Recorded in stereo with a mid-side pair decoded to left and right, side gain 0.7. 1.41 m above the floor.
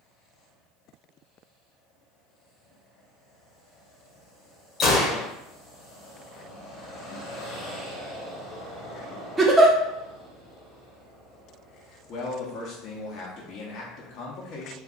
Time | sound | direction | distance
4.8 | a gunshot | 40° left | 1.1 m
9.4 | a giggle | 20° right | 0.6 m
12.1 | a man speaking | 50° left | 0.7 m